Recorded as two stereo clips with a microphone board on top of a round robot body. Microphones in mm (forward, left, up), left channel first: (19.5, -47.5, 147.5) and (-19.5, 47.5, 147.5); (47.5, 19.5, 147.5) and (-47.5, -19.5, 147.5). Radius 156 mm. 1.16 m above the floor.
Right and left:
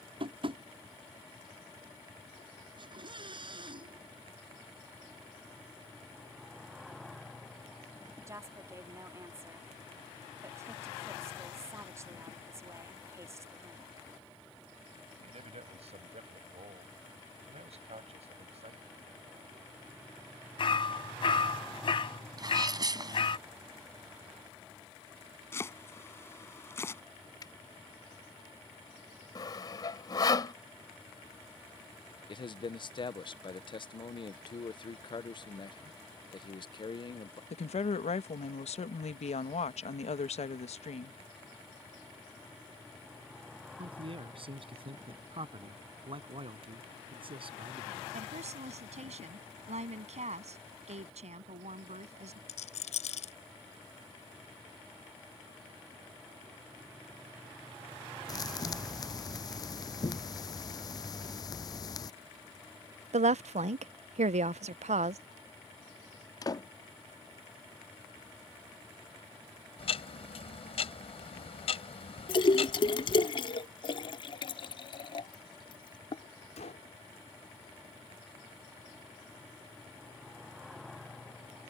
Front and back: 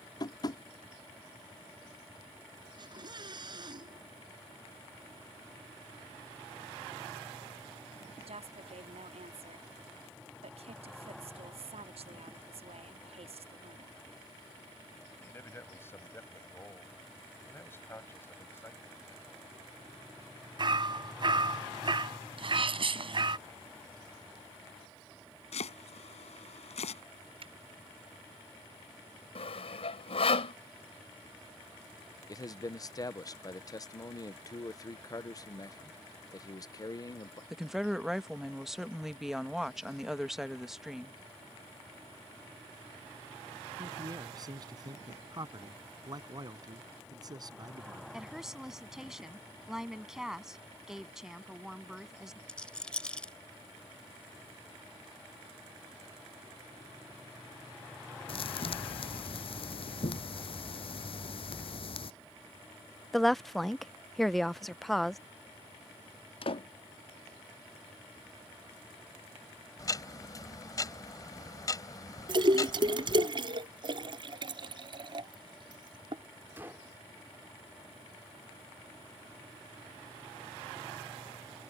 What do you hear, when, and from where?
0.2 s tapping: 75° left
2.8 s a scream: 155° left
8.3 s a woman speaking: 175° left
15.2 s a man speaking: 90° left
20.6 s hammering: 110° right
22.4 s a sneeze: 165° left
25.5 s chopping: straight ahead
27.4 s a finger snap: 120° right
29.4 s sawing: 10° right
32.3 s a man speaking: 30° right
37.5 s a woman speaking: 70° right
43.8 s a man speaking: 150° left
48.1 s a woman speaking: 115° left
52.5 s a rattle: 60° right
58.3 s a thud: 15° right
63.1 s a woman speaking: 110° left
66.4 s a door slam: 15° right
69.8 s ticking: 35° right
72.3 s a splash: 110° right
76.6 s a gunshot: 85° right